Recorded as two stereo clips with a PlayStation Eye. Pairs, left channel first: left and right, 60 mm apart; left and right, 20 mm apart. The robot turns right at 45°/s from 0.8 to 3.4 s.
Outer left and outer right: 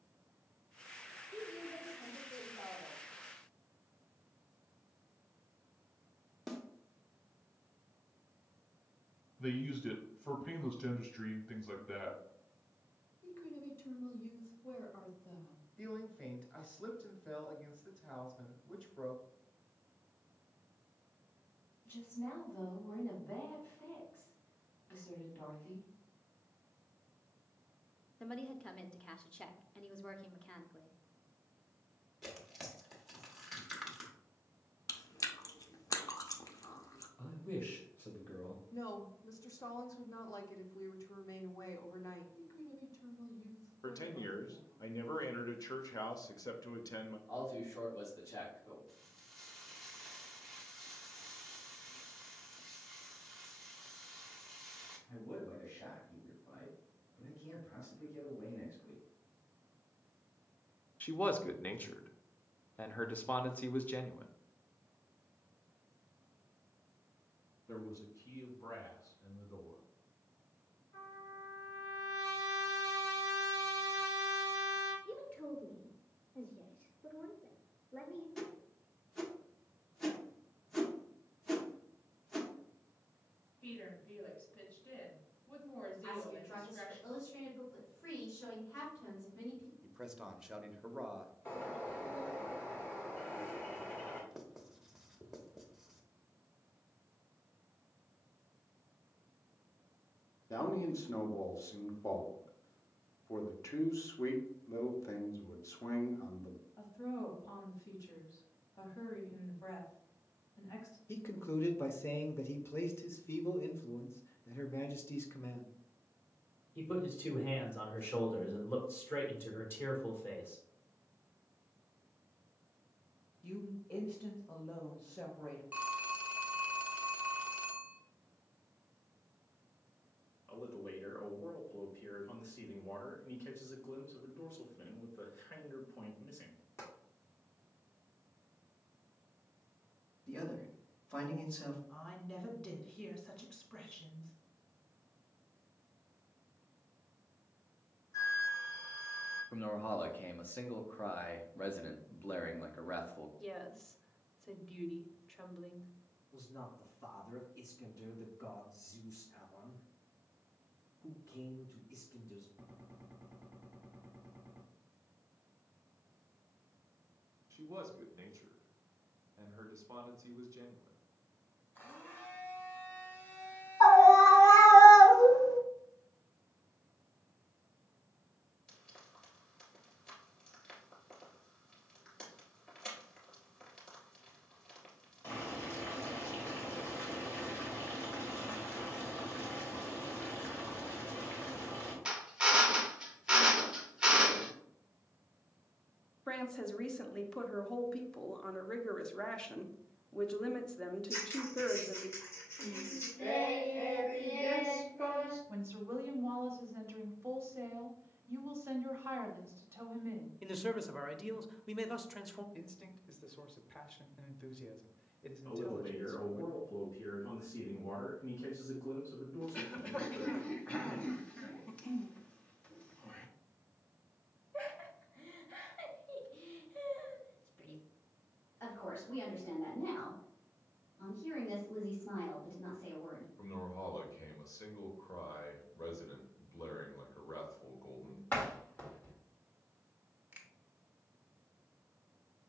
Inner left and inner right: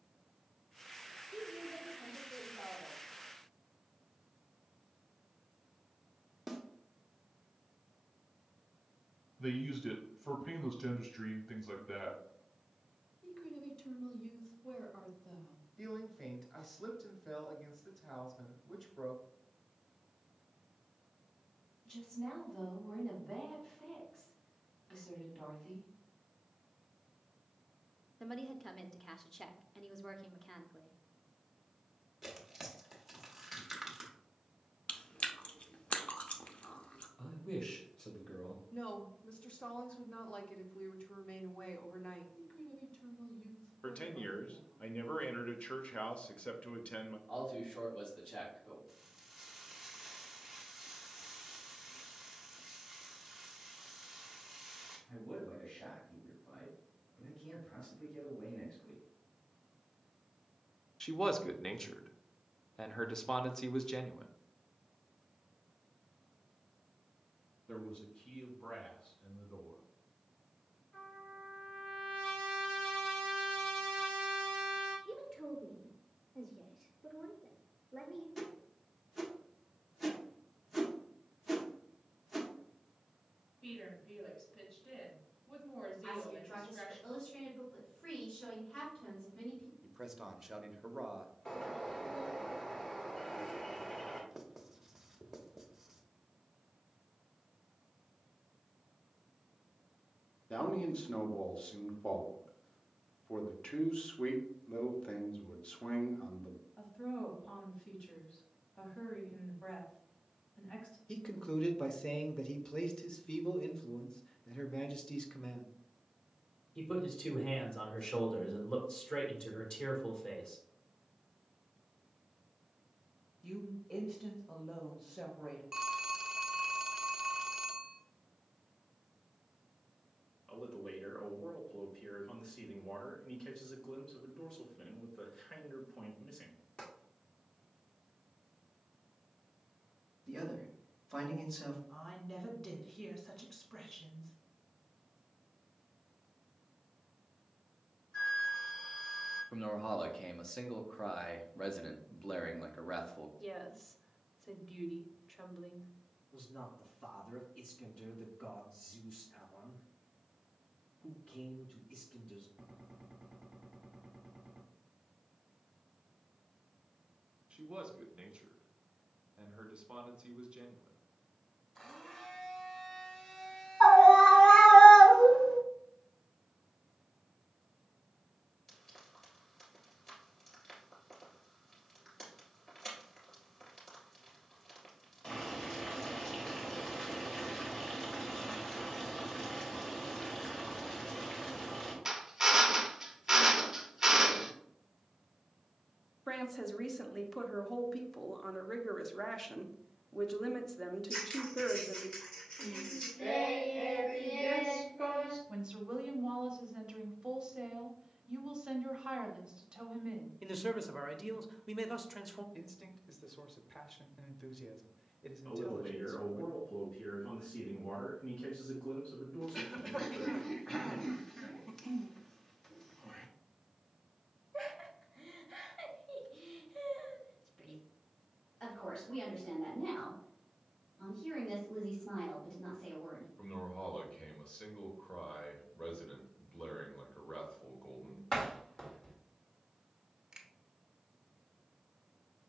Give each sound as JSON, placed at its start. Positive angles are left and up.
{"t": 1.3, "sound": "a woman speaking", "azimuth_deg": -5, "distance_m": 2.0}
{"t": 6.5, "sound": "a snare drum", "side_deg": 5, "distance_m": 0.8}
{"t": 9.4, "sound": "a man speaking", "side_deg": 15, "distance_m": 1.2}
{"t": 13.2, "sound": "a woman speaking", "side_deg": 40, "distance_m": 1.4}
{"t": 15.8, "sound": "a man speaking", "side_deg": 20, "distance_m": 1.2}
{"t": 21.9, "sound": "a woman speaking", "side_deg": 35, "distance_m": 1.9}
{"t": 28.2, "sound": "a woman speaking", "side_deg": 15, "distance_m": 0.6}
{"t": 32.2, "sound": "tearing paper", "side_deg": 0, "distance_m": 1.1}
{"t": 34.9, "sound": "chewing", "side_deg": 70, "distance_m": 0.5}
{"t": 37.2, "sound": "a man speaking", "side_deg": 35, "distance_m": 1.6}
{"t": 38.7, "sound": "a woman speaking", "side_deg": 65, "distance_m": 0.8}
{"t": 42.4, "sound": "a woman speaking", "side_deg": 65, "distance_m": 1.3}
{"t": 43.8, "sound": "a man speaking", "side_deg": 85, "distance_m": 0.6}
{"t": 47.3, "sound": "a man speaking", "side_deg": 60, "distance_m": 2.5}
{"t": 48.9, "sound": "frying", "side_deg": 5, "distance_m": 1.4}
{"t": 55.1, "sound": "a man speaking", "side_deg": 55, "distance_m": 2.5}
{"t": 61.0, "sound": "a man speaking", "side_deg": 30, "distance_m": 0.5}
{"t": 67.7, "sound": "a man speaking", "side_deg": 70, "distance_m": 1.8}
{"t": 70.9, "sound": "a trumpet", "side_deg": 80, "distance_m": 2.5}
{"t": 75.0, "sound": "a woman speaking", "side_deg": 20, "distance_m": 0.8}
{"t": 78.4, "sound": "a whoosh", "side_deg": 5, "distance_m": 0.9}
{"t": 83.6, "sound": "a woman speaking", "side_deg": 25, "distance_m": 2.0}
{"t": 86.0, "sound": "a woman speaking", "side_deg": 65, "distance_m": 2.5}
{"t": 89.8, "sound": "a man speaking", "side_deg": -10, "distance_m": 0.6}
{"t": 91.5, "sound": "a bird", "side_deg": 45, "distance_m": 1.9}
{"t": 94.3, "sound": "writing", "side_deg": -5, "distance_m": 0.7}
{"t": 100.5, "sound": "a man speaking", "side_deg": 55, "distance_m": 0.9}
{"t": 106.8, "sound": "a woman speaking", "side_deg": 75, "distance_m": 1.8}
{"t": 111.1, "sound": "a man speaking", "side_deg": 45, "distance_m": 0.7}
{"t": 116.8, "sound": "a man speaking", "side_deg": 45, "distance_m": 1.4}
{"t": 123.4, "sound": "a woman speaking", "side_deg": 35, "distance_m": 1.0}
{"t": 125.7, "sound": "a phone ringing", "side_deg": -20, "distance_m": 0.6}
{"t": 130.5, "sound": "a man speaking", "side_deg": 40, "distance_m": 1.5}
{"t": 136.8, "sound": "tapping", "side_deg": 50, "distance_m": 1.7}
{"t": 140.3, "sound": "a man speaking", "side_deg": 20, "distance_m": 1.4}
{"t": 141.9, "sound": "a woman speaking", "side_deg": 15, "distance_m": 1.5}
{"t": 148.1, "sound": "a flute", "side_deg": 65, "distance_m": 2.0}
{"t": 149.5, "sound": "a man speaking", "side_deg": 30, "distance_m": 0.6}
{"t": 153.4, "sound": "a woman speaking", "side_deg": 5, "distance_m": 0.7}
{"t": 156.3, "sound": "a man speaking", "side_deg": 65, "distance_m": 3.0}
{"t": 162.6, "sound": "a gunshot", "side_deg": -25, "distance_m": 1.6}
{"t": 167.5, "sound": "a man speaking", "side_deg": -60, "distance_m": 0.9}
{"t": 171.8, "sound": "a blender", "side_deg": 35, "distance_m": 1.2}
{"t": 173.8, "sound": "a scream", "side_deg": 65, "distance_m": 1.0}
{"t": 178.7, "sound": "frying", "side_deg": 15, "distance_m": 2.0}
{"t": 185.2, "sound": "boiling", "side_deg": 45, "distance_m": 1.7}
{"t": 192.1, "sound": "a drill", "side_deg": -15, "distance_m": 0.7}
{"t": 196.3, "sound": "a woman speaking", "side_deg": 10, "distance_m": 0.7}
{"t": 201.1, "sound": "scissors", "side_deg": 50, "distance_m": 1.8}
{"t": 202.6, "sound": "singing", "side_deg": 35, "distance_m": 1.4}
{"t": 205.5, "sound": "a woman speaking", "side_deg": -40, "distance_m": 1.0}
{"t": 210.4, "sound": "a man speaking", "side_deg": 0, "distance_m": 0.6}
{"t": 212.5, "sound": "a man speaking", "side_deg": 10, "distance_m": 0.7}
{"t": 215.4, "sound": "a man speaking", "side_deg": 65, "distance_m": 1.8}
{"t": 219.4, "sound": "throat clearing", "side_deg": 20, "distance_m": 0.7}
{"t": 224.5, "sound": "laughter", "side_deg": 25, "distance_m": 0.9}
{"t": 228.6, "sound": "a woman speaking", "side_deg": 40, "distance_m": 2.0}
{"t": 233.4, "sound": "a man speaking", "side_deg": 65, "distance_m": 1.2}
{"t": 238.3, "sound": "a door slam", "side_deg": 30, "distance_m": 1.6}
{"t": 240.3, "sound": "a finger snap", "side_deg": -25, "distance_m": 0.9}